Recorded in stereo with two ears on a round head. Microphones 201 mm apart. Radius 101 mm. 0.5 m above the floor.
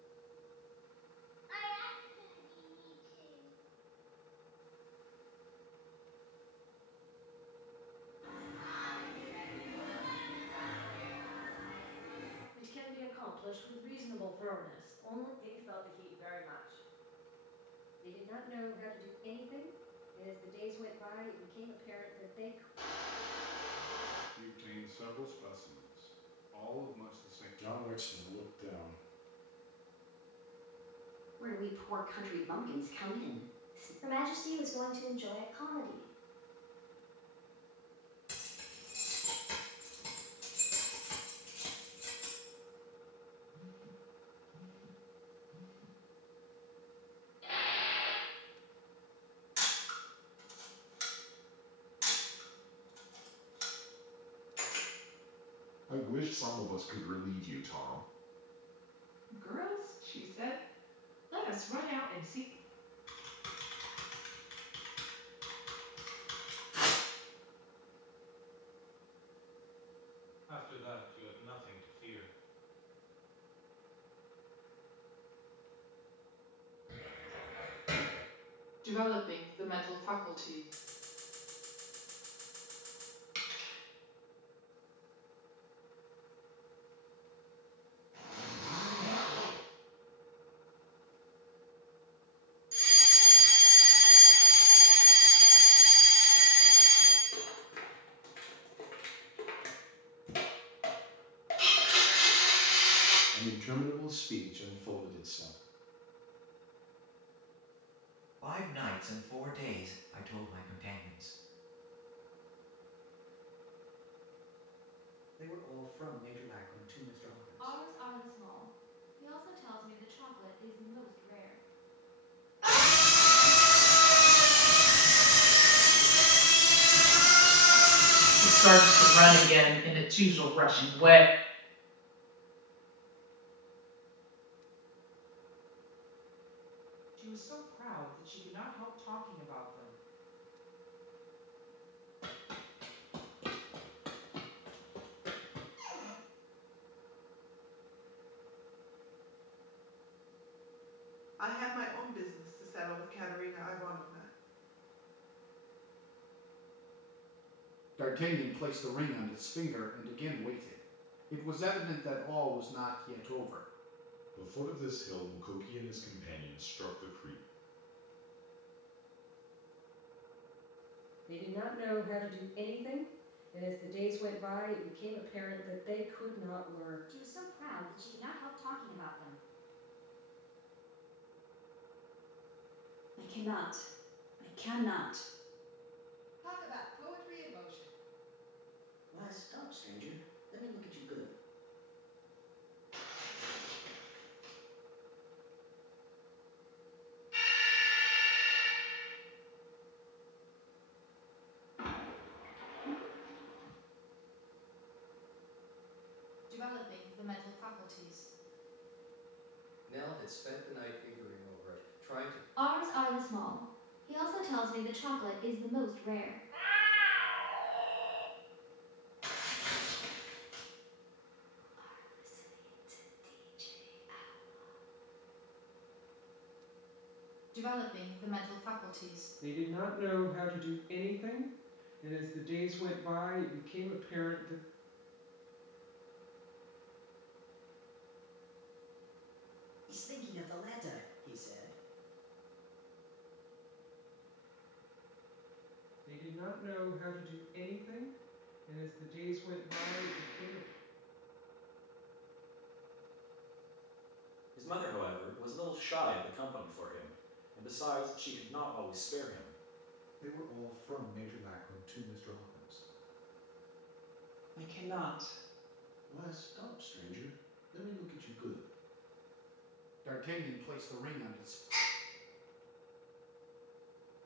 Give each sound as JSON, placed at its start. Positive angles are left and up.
{"t": 1.5, "sound": "a child speaking", "side_deg": 0, "distance_m": 0.5}
{"t": 8.2, "sound": "singing", "side_deg": 50, "distance_m": 1.1}
{"t": 12.6, "sound": "a woman speaking", "side_deg": 40, "distance_m": 1.0}
{"t": 15.4, "sound": "a woman speaking", "side_deg": 15, "distance_m": 0.7}
{"t": 18.0, "sound": "a woman speaking", "side_deg": 15, "distance_m": 0.7}
{"t": 22.8, "sound": "crushing", "side_deg": 25, "distance_m": 0.8}
{"t": 24.4, "sound": "a man speaking", "side_deg": -15, "distance_m": 0.6}
{"t": 27.6, "sound": "a man speaking", "side_deg": 40, "distance_m": 1.0}
{"t": 31.4, "sound": "a woman speaking", "side_deg": -50, "distance_m": 1.2}
{"t": 34.0, "sound": "a woman speaking", "side_deg": 20, "distance_m": 1.4}
{"t": 38.3, "sound": "keys jangling", "side_deg": 25, "distance_m": 0.6}
{"t": 43.5, "sound": "a phone buzzing", "side_deg": -35, "distance_m": 1.2}
{"t": 47.4, "sound": "dishes clattering", "side_deg": 25, "distance_m": 0.5}
{"t": 49.6, "sound": "a camera shutter", "side_deg": -55, "distance_m": 1.7}
{"t": 54.6, "sound": "a camera shutter", "side_deg": 25, "distance_m": 1.2}
{"t": 55.9, "sound": "a man speaking", "side_deg": -35, "distance_m": 1.6}
{"t": 59.3, "sound": "a woman speaking", "side_deg": -35, "distance_m": 1.4}
{"t": 62.5, "sound": "typing on a keyboard", "side_deg": 60, "distance_m": 1.0}
{"t": 66.7, "sound": "a whoosh", "side_deg": 0, "distance_m": 0.8}
{"t": 70.5, "sound": "a man speaking", "side_deg": -20, "distance_m": 1.9}
{"t": 76.9, "sound": "a cupboard door", "side_deg": -15, "distance_m": 0.6}
{"t": 78.8, "sound": "a woman speaking", "side_deg": 15, "distance_m": 1.3}
{"t": 80.7, "sound": "scissors", "side_deg": -15, "distance_m": 1.1}
{"t": 83.3, "sound": "a dropped coin", "side_deg": -35, "distance_m": 0.8}
{"t": 88.1, "sound": "a zipper", "side_deg": -50, "distance_m": 1.3}
{"t": 92.7, "sound": "a fire alarm", "side_deg": 10, "distance_m": 1.8}
{"t": 97.3, "sound": "a rattle", "side_deg": 40, "distance_m": 0.5}
{"t": 101.6, "sound": "a blender", "side_deg": 0, "distance_m": 1.1}
{"t": 103.3, "sound": "a man speaking", "side_deg": -5, "distance_m": 0.7}
{"t": 108.4, "sound": "a man speaking", "side_deg": -50, "distance_m": 1.7}
{"t": 115.4, "sound": "a man speaking", "side_deg": -25, "distance_m": 1.7}
{"t": 117.6, "sound": "a woman speaking", "side_deg": -65, "distance_m": 1.6}
{"t": 122.6, "sound": "a scream", "side_deg": -35, "distance_m": 1.8}
{"t": 128.4, "sound": "a woman speaking", "side_deg": -60, "distance_m": 1.4}
{"t": 137.2, "sound": "a woman speaking", "side_deg": -55, "distance_m": 1.4}
{"t": 142.2, "sound": "footsteps", "side_deg": -60, "distance_m": 1.2}
{"t": 145.8, "sound": "a cupboard door", "side_deg": -55, "distance_m": 2.0}
{"t": 151.4, "sound": "a woman speaking", "side_deg": -5, "distance_m": 1.1}
{"t": 158.0, "sound": "a man speaking", "side_deg": 30, "distance_m": 1.6}
{"t": 164.4, "sound": "a man speaking", "side_deg": 35, "distance_m": 1.1}
{"t": 171.3, "sound": "a woman speaking", "side_deg": 15, "distance_m": 0.7}
{"t": 177.1, "sound": "a woman speaking", "side_deg": -25, "distance_m": 0.8}
{"t": 183.2, "sound": "a woman speaking", "side_deg": 10, "distance_m": 0.7}
{"t": 186.4, "sound": "a woman speaking", "side_deg": -15, "distance_m": 0.9}
{"t": 189.1, "sound": "a man speaking", "side_deg": -35, "distance_m": 1.1}
{"t": 192.9, "sound": "tearing paper", "side_deg": -55, "distance_m": 1.0}
{"t": 197.3, "sound": "an alarm", "side_deg": 55, "distance_m": 0.8}
{"t": 201.8, "sound": "a splash", "side_deg": 35, "distance_m": 0.7}
{"t": 206.5, "sound": "a woman speaking", "side_deg": 15, "distance_m": 0.8}
{"t": 209.9, "sound": "a man speaking", "side_deg": -50, "distance_m": 1.6}
{"t": 212.6, "sound": "a woman speaking", "side_deg": -55, "distance_m": 1.4}
{"t": 216.5, "sound": "a cat meowing", "side_deg": -50, "distance_m": 0.6}
{"t": 219.2, "sound": "tearing paper", "side_deg": -10, "distance_m": 1.3}
{"t": 221.6, "sound": "whispering", "side_deg": -55, "distance_m": 1.2}
{"t": 227.5, "sound": "a woman speaking", "side_deg": 10, "distance_m": 0.9}
{"t": 229.4, "sound": "a woman speaking", "side_deg": -5, "distance_m": 0.7}
{"t": 239.9, "sound": "a man speaking", "side_deg": -30, "distance_m": 0.8}
{"t": 246.1, "sound": "a woman speaking", "side_deg": -45, "distance_m": 1.6}
{"t": 249.7, "sound": "an explosion", "side_deg": 15, "distance_m": 0.7}
{"t": 254.6, "sound": "a man speaking", "side_deg": 15, "distance_m": 1.0}
{"t": 260.2, "sound": "a man speaking", "side_deg": -40, "distance_m": 1.7}
{"t": 264.6, "sound": "a woman speaking", "side_deg": -20, "distance_m": 0.8}
{"t": 266.1, "sound": "a man speaking", "side_deg": -45, "distance_m": 1.0}
{"t": 270.1, "sound": "a man speaking", "side_deg": -40, "distance_m": 0.8}
{"t": 271.7, "sound": "a gasp", "side_deg": 20, "distance_m": 0.8}